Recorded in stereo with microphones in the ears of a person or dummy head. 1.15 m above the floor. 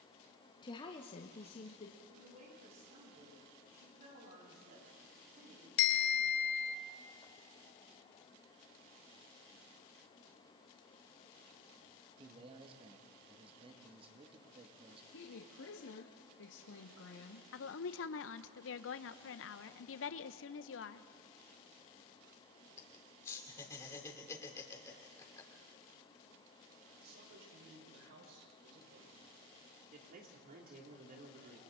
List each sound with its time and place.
0.6 s a woman speaking: 20° left (ahead or behind), 0.8 m; by 2.0 s 30° left (ahead or behind), 1.8 m
2.1 s a woman speaking: 50° right (ahead or behind), 8.5 m
5.8 s a bell: 75° left (ahead or behind), 1.7 m
12.2 s a man speaking: 25° right (ahead or behind), 2 m
15.1 s a woman speaking: 70° left (ahead or behind), 1.7 m
17.5 s a woman speaking: 55° left (ahead or behind), 0.8 m
22.8 s laughter: 20° left (ahead or behind), 3 m
27.0 s a man speaking: 70° right (ahead or behind), 6 m
29.9 s a man speaking: 50° right (ahead or behind), 3 m